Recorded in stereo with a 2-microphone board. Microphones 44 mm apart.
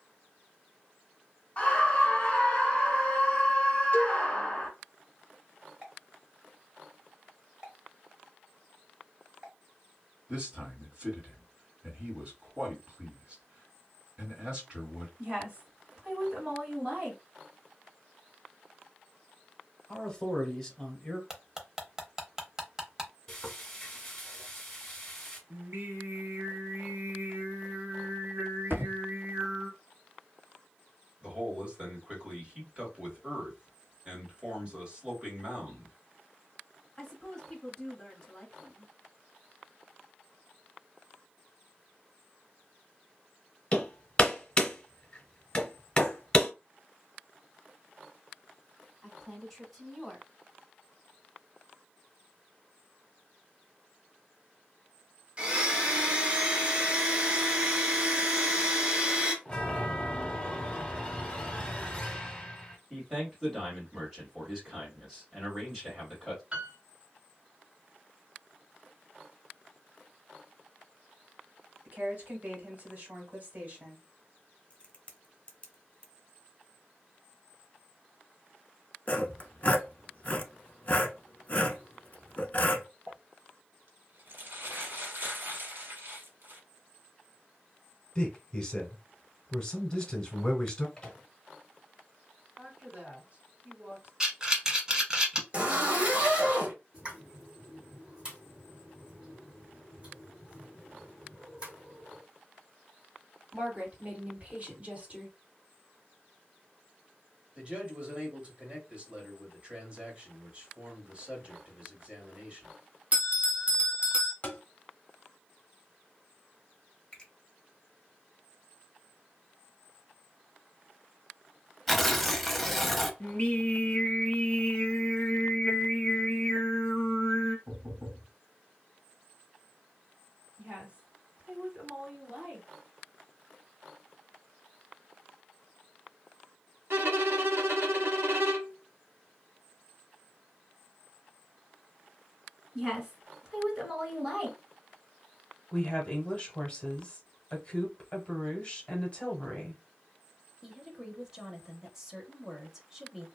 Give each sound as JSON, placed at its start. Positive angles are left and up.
{"t": 1.6, "sound": "a scream", "side_deg": 30, "distance_m": 1.0}
{"t": 3.9, "sound": "a cowbell", "side_deg": 50, "distance_m": 0.7}
{"t": 5.8, "sound": "a pop", "side_deg": -20, "distance_m": 1.0}
{"t": 10.3, "sound": "a man speaking", "side_deg": -25, "distance_m": 1.7}
{"t": 15.2, "sound": "a woman speaking", "side_deg": -15, "distance_m": 2.0}
{"t": 19.9, "sound": "a man speaking", "side_deg": 15, "distance_m": 1.0}
{"t": 21.3, "sound": "cutlery clinking", "side_deg": -15, "distance_m": 0.7}
{"t": 23.3, "sound": "frying", "side_deg": 10, "distance_m": 1.2}
{"t": 25.5, "sound": "singing", "side_deg": -80, "distance_m": 0.7}
{"t": 28.7, "sound": "a thud", "side_deg": -55, "distance_m": 1.5}
{"t": 31.2, "sound": "a man speaking", "side_deg": -25, "distance_m": 1.6}
{"t": 37.0, "sound": "a woman speaking", "side_deg": 25, "distance_m": 1.3}
{"t": 43.7, "sound": "hammering", "side_deg": 25, "distance_m": 1.0}
{"t": 49.0, "sound": "a woman speaking", "side_deg": 0, "distance_m": 1.6}
{"t": 55.4, "sound": "a blender", "side_deg": -30, "distance_m": 0.8}
{"t": 59.5, "sound": "a chime", "side_deg": 20, "distance_m": 0.7}
{"t": 62.9, "sound": "a man speaking", "side_deg": -5, "distance_m": 1.4}
{"t": 66.5, "sound": "a piano", "side_deg": -25, "distance_m": 1.4}
{"t": 71.8, "sound": "a woman speaking", "side_deg": -45, "distance_m": 1.5}
{"t": 74.7, "sound": "a crack", "side_deg": 35, "distance_m": 0.9}
{"t": 79.1, "sound": "sawing", "side_deg": 45, "distance_m": 0.5}
{"t": 83.1, "sound": "crumpling", "side_deg": -60, "distance_m": 1.1}
{"t": 88.2, "sound": "a man speaking", "side_deg": 20, "distance_m": 1.1}
{"t": 91.0, "sound": "a microwave", "side_deg": 20, "distance_m": 1.0}
{"t": 92.6, "sound": "a woman speaking", "side_deg": -40, "distance_m": 1.5}
{"t": 94.2, "sound": "breathing", "side_deg": -15, "distance_m": 0.8}
{"t": 95.5, "sound": "a zipper", "side_deg": -30, "distance_m": 1.1}
{"t": 96.9, "sound": "a pop", "side_deg": -25, "distance_m": 1.9}
{"t": 103.5, "sound": "a woman speaking", "side_deg": -35, "distance_m": 2.0}
{"t": 107.5, "sound": "a man speaking", "side_deg": -30, "distance_m": 1.6}
{"t": 113.1, "sound": "a bell", "side_deg": -35, "distance_m": 1.2}
{"t": 114.4, "sound": "tapping", "side_deg": 40, "distance_m": 0.8}
{"t": 117.1, "sound": "a finger snap", "side_deg": 20, "distance_m": 1.2}
{"t": 121.9, "sound": "tearing paper", "side_deg": 5, "distance_m": 0.5}
{"t": 123.2, "sound": "singing", "side_deg": 30, "distance_m": 1.0}
{"t": 127.7, "sound": "knocking", "side_deg": -40, "distance_m": 1.4}
{"t": 130.6, "sound": "a woman speaking", "side_deg": -35, "distance_m": 2.0}
{"t": 136.9, "sound": "a violin", "side_deg": -75, "distance_m": 0.5}
{"t": 142.8, "sound": "a woman speaking", "side_deg": -15, "distance_m": 1.4}
{"t": 145.7, "sound": "a woman speaking", "side_deg": 30, "distance_m": 1.0}
{"t": 150.6, "sound": "a woman speaking", "side_deg": -10, "distance_m": 1.0}